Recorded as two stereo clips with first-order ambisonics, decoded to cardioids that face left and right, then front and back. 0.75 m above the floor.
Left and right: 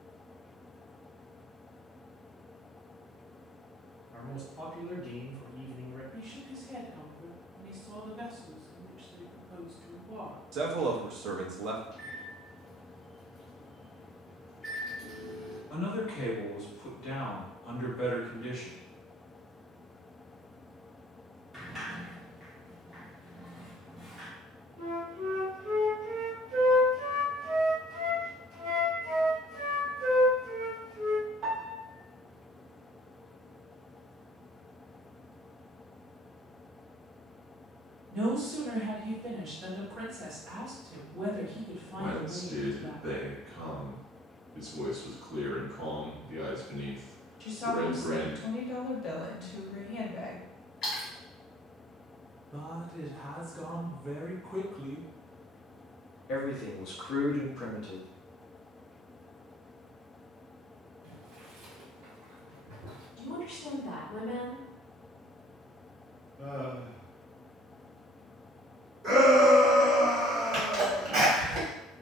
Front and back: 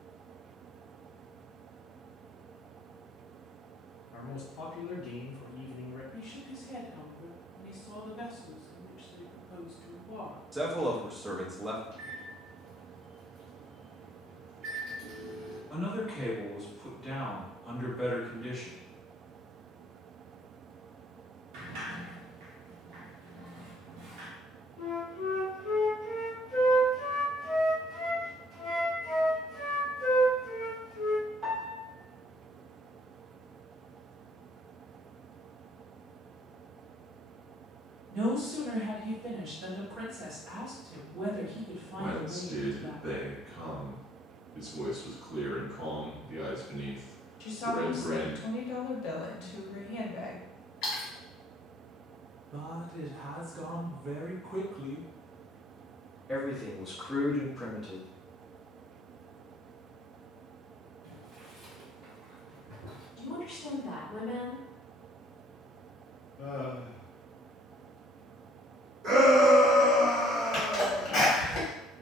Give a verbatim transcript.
Our most popular game for evening work. He shook his head, however, when he saw the vessels in which they proposed to embark. Several of her servants left. Another cable was put down under better condition. No sooner had he finished than the princess asked him whether he could find a way into that. They come. His voice was clear and calm, the eyes beneath. She saw him slip a twenty dollar bill into her handbag. But it has gone very quickly. Everything was crude and primitive. Do you understand that, my man? Uh...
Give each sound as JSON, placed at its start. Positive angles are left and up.
{"t": 4.1, "sound": "a man speaking", "azimuth_deg": 15, "distance_m": 0.6}
{"t": 6.1, "sound": "a woman speaking", "azimuth_deg": -25, "distance_m": 0.6}
{"t": 10.5, "sound": "a man speaking", "azimuth_deg": -105, "distance_m": 0.6}
{"t": 11.9, "sound": "a microwave", "azimuth_deg": 165, "distance_m": 0.7}
{"t": 15.7, "sound": "a man speaking", "azimuth_deg": 85, "distance_m": 1.1}
{"t": 21.5, "sound": "a sliding door", "azimuth_deg": -175, "distance_m": 0.6}
{"t": 24.8, "sound": "a flute", "azimuth_deg": -85, "distance_m": 1.2}
{"t": 31.4, "sound": "a piano", "azimuth_deg": -135, "distance_m": 0.7}
{"t": 38.1, "sound": "a woman speaking", "azimuth_deg": -140, "distance_m": 1.3}
{"t": 42.0, "sound": "a man speaking", "azimuth_deg": -135, "distance_m": 0.8}
{"t": 47.4, "sound": "a woman speaking", "azimuth_deg": 30, "distance_m": 0.8}
{"t": 50.8, "sound": "a splash", "azimuth_deg": 40, "distance_m": 1.2}
{"t": 52.5, "sound": "a man speaking", "azimuth_deg": -165, "distance_m": 0.6}
{"t": 56.3, "sound": "a man speaking", "azimuth_deg": 95, "distance_m": 0.8}
{"t": 61.0, "sound": "boiling", "azimuth_deg": -120, "distance_m": 0.9}
{"t": 63.2, "sound": "a woman speaking", "azimuth_deg": 60, "distance_m": 0.9}
{"t": 66.4, "sound": "laughter", "azimuth_deg": 10, "distance_m": 0.5}
{"t": 69.0, "sound": "a shout", "azimuth_deg": -150, "distance_m": 1.2}
{"t": 70.5, "sound": "a sneeze", "azimuth_deg": -55, "distance_m": 1.2}